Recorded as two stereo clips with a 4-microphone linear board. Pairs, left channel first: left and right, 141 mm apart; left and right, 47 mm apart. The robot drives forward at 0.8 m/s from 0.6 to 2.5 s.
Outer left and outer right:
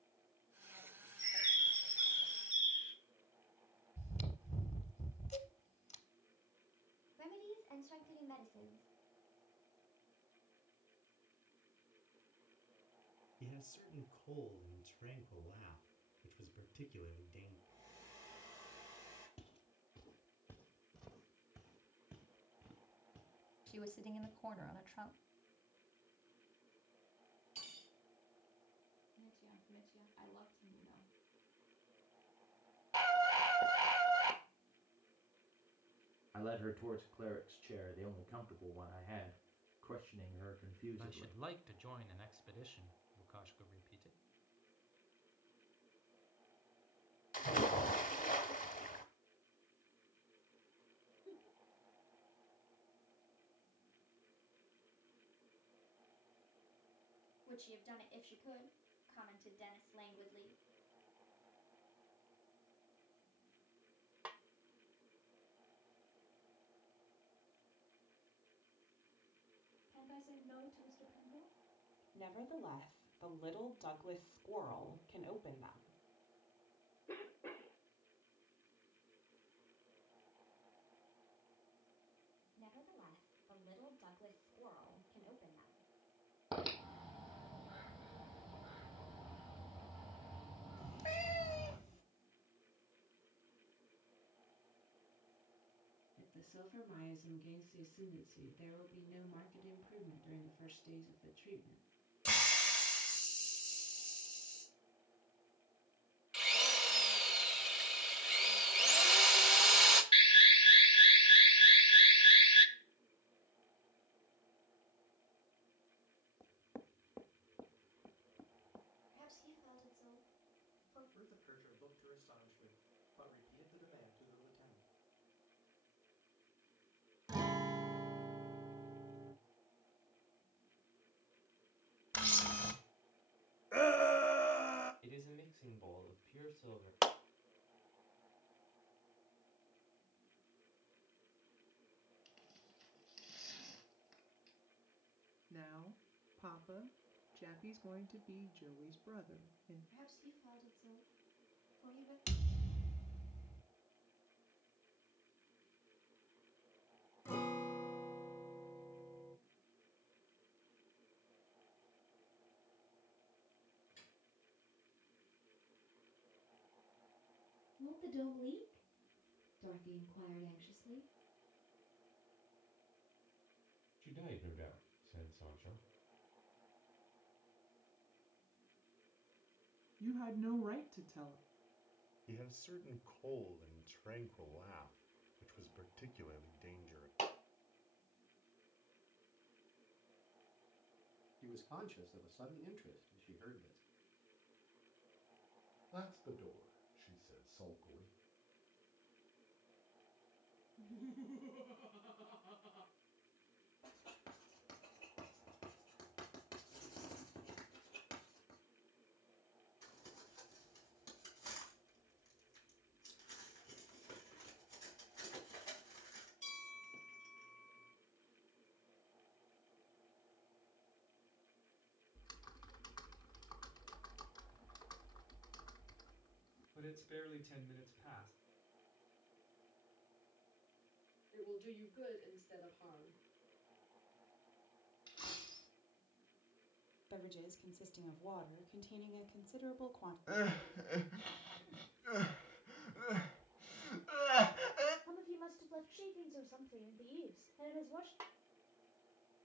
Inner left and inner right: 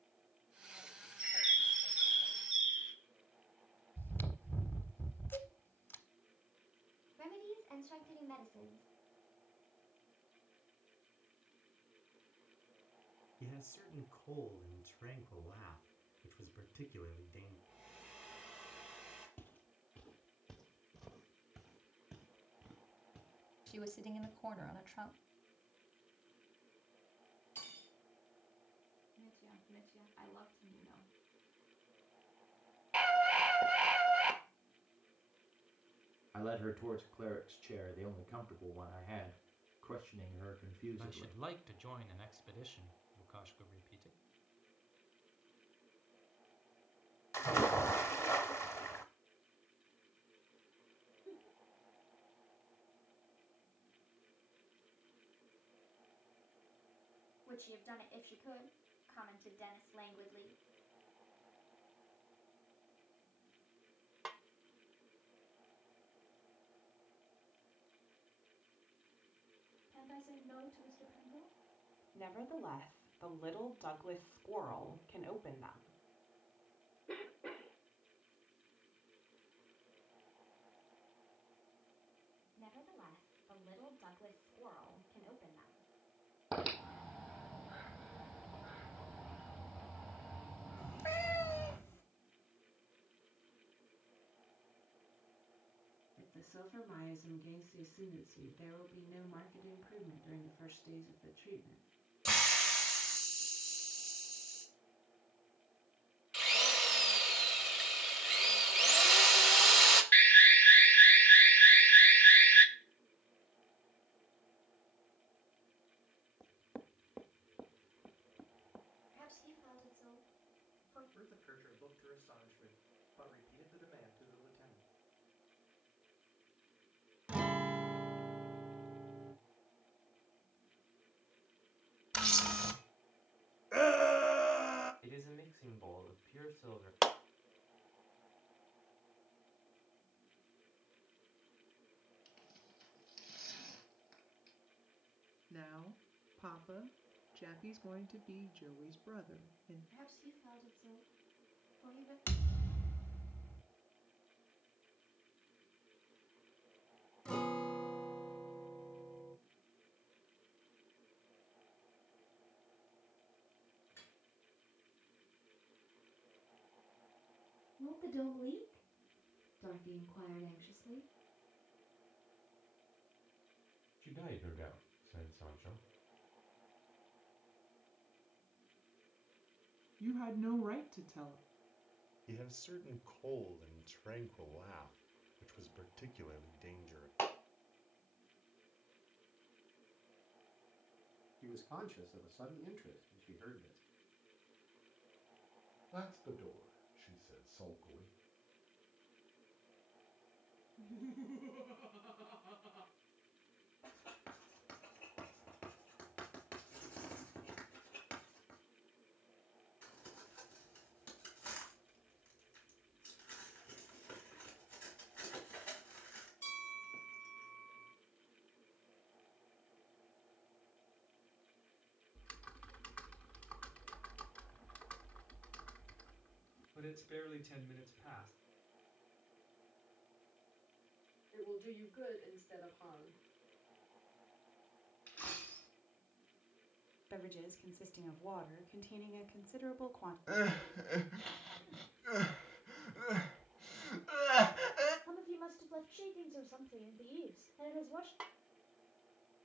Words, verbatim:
Remedies and strengthening medicine. He had a certain cold and tranquil laugh, which was particularly dangerous. She was sitting in the corner on a trunk. Mitya, Mitya, I love Tamino. I led her towards a cleric's chair, the only comfortable one I had, questioning her confusedly. I should like to join an expedition, Lukashka repeated. Would she have done it if she could? Commented Dennis languidly. Can't I say no to Mister Pringle? Nevertheless, the little Douglas squirrel can open them. Nevertheless, the little Douglas squirrel can open them. If the sulfamycin gains the ascendancy, there will be no marked improvement during the first days of the treatment. Perhaps he felt it so. Rutha Kircher looked her astonishment, but repeated the demand to the lieutenant. It is a mixing bowl of pure silver. Now, Papa, Jappy's going to be Joey's brother, and perhaps he felt it so. For even won't the dome leak? Dorothy inquired anxiously. She died, no doubt, said Sancho. You had no right to tell her. He had a certain cold and tranquil laugh, which was particularly dangerous. She was conscious of a sudden interest as she heard this. That's the door, she said sulkily. But it's barely ten minutes past. It will do you good instead of harm. Beverages consisting of water containing a considerable quantity. Some of you must have left shavings or something in the eaves, and it has washed.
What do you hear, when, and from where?
1.2 s a bird: 20° right (ahead or behind), 1.0 m; by 2.9 s 10° right (ahead or behind), 2.0 m
4.0 s chewing: 50° left (ahead or behind), 0.6 m
5.3 s a cowbell: 35° left (ahead or behind), 1.0 m
7.2 s a woman speaking: 20° left (ahead or behind), 3 m
13.4 s a man speaking: 70° left (ahead or behind), 1.7 m
17.7 s a hair dryer: 15° right (ahead or behind), 4 m
19.4 s footsteps: 45° left (ahead or behind), 0.7 m; by 24.4 s 15° right (ahead or behind), 3 m
23.7 s a woman speaking: 5° left (ahead or behind), 0.9 m
27.6 s cutlery clinking: 55° left (ahead or behind), 2.5 m
29.2 s a woman speaking: 35° left (ahead or behind), 3.5 m
32.9 s a scream: 25° right (ahead or behind), 1.7 m
36.3 s a man speaking: 10° right (ahead or behind), 1.4 m
41.0 s a man speaking: 5° right (ahead or behind), 0.9 m
47.3 s a splash: 75° left (ahead or behind), 0.9 m
51.2 s a giggle: 35° left (ahead or behind), 3 m
57.5 s a woman speaking: 45° left (ahead or behind), 3 m
64.2 s a snare drum: 10° right (ahead or behind), 0.5 m
69.9 s a woman speaking: 25° left (ahead or behind), 3.5 m
72.1 s a woman speaking: 40° left (ahead or behind), 1.3 m
77.1 s a cough: 15° left (ahead or behind), 1.0 m
82.6 s a woman speaking: 30° left (ahead or behind), 2.5 m
86.5 s breathing: centre (ahead or behind), 4 m
90.8 s a cat meowing: 60° left (ahead or behind), 1.0 m
96.2 s a woman speaking: 75° left (ahead or behind), 3 m
102.2 s a hiss: 10° left (ahead or behind), 2 m
106.3 s a drill: centre (ahead or behind), 1.1 m
110.1 s an alarm: 40° left (ahead or behind), 0.7 m
116.4 s knocking: 15° left (ahead or behind), 0.6 m
119.1 s a woman speaking: 30° left (ahead or behind), 5.5 m
121.1 s a man speaking: 30° left (ahead or behind), 4.5 m
127.3 s a guitar: 25° right (ahead or behind), 0.5 m
132.1 s a camera shutter: 15° left (ahead or behind), 1.2 m
133.7 s a shout: 10° left (ahead or behind), 0.9 m
135.0 s a man speaking: 60° left (ahead or behind), 2 m
137.0 s a clap: centre (ahead or behind), 0.7 m
142.2 s tearing paper: 5° right (ahead or behind), 1.7 m
145.5 s a woman speaking: 15° right (ahead or behind), 1.2 m
149.9 s a woman speaking: 30° left (ahead or behind), 3.5 m
152.3 s a thud: 55° left (ahead or behind), 1.3 m
157.2 s a guitar: 15° left (ahead or behind), 0.9 m
163.9 s dripping: 55° left (ahead or behind), 3.5 m
167.8 s a woman speaking: 75° left (ahead or behind), 2 m
174.0 s a man speaking: 60° left (ahead or behind), 2 m
180.0 s a woman speaking: 15° right (ahead or behind), 1.0 m
182.3 s a man speaking: 10° left (ahead or behind), 1.1 m
187.2 s a clap: 50° left (ahead or behind), 2.5 m
191.4 s a man speaking: 5° left (ahead or behind), 3 m
195.9 s a man speaking: centre (ahead or behind), 1.7 m
200.8 s laughter: 5° right (ahead or behind), 3.5 m
203.8 s writing: 30° left (ahead or behind), 3 m
209.8 s crumpling: 30° left (ahead or behind), 3.5 m
216.4 s a bell: 55° left (ahead or behind), 3 m
222.2 s typing on a keyboard: 30° left (ahead or behind), 0.6 m
226.8 s a man speaking: 10° left (ahead or behind), 4.5 m
231.3 s a woman speaking: 60° left (ahead or behind), 4 m
235.1 s a dropped coin: 35° left (ahead or behind), 1.7 m
237.1 s a woman speaking: 35° left (ahead or behind), 1.0 m
240.3 s crying: 10° left (ahead or behind), 1.1 m
245.1 s a woman speaking: 25° left (ahead or behind), 1.4 m
248.2 s a snare drum: 20° right (ahead or behind), 1.0 m